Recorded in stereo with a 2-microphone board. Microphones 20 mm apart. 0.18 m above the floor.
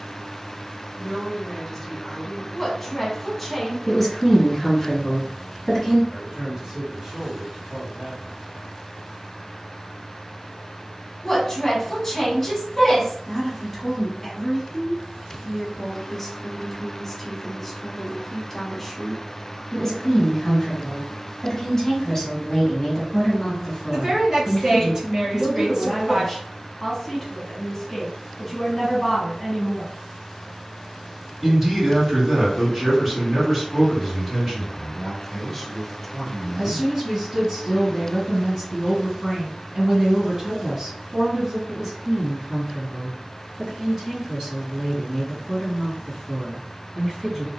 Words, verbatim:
It was clean and comfortable, but the king What dreadful change is this? Dad, have you told him everything? Leopold whispered between his teeth as he struggled to keep down a shriek. It was clean and comfortable, but the cantankerous old lady made the porter mop the floor. The very next day, to Mary's great surprise, I'll see to it that you escape, that you are never bothered any more. Indeed, after that, though Jefferson never spoke of his intention. In that case, with twenty men... As soon as we stood still, they recommenced the overframe, and when they overtook us, formed as if it was clean and comfortable, but the cantankerous old lady made the porter mop the floor, and fidgeted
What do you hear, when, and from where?
1.0 s a woman speaking: 20° left (ahead or behind), 1.6 m
2.5 s a woman speaking: 15° left (ahead or behind), 1.1 m
3.9 s a woman speaking: 5° left (ahead or behind), 1.1 m
6.1 s a man speaking: 15° right (ahead or behind), 1.5 m
11.2 s a woman speaking: 20° left (ahead or behind), 1.5 m
13.3 s a woman speaking: 10° left (ahead or behind), 1.0 m
19.7 s a woman speaking: 30° left (ahead or behind), 1.3 m
23.9 s a woman speaking: 25° right (ahead or behind), 1.4 m
25.2 s a woman speaking: 20° left (ahead or behind), 1.3 m
31.4 s a man speaking: 15° right (ahead or behind), 1.8 m
34.7 s a man speaking: 10° left (ahead or behind), 1.7 m
36.6 s a woman speaking: 25° right (ahead or behind), 1.5 m
41.7 s a woman speaking: 15° right (ahead or behind), 2.0 m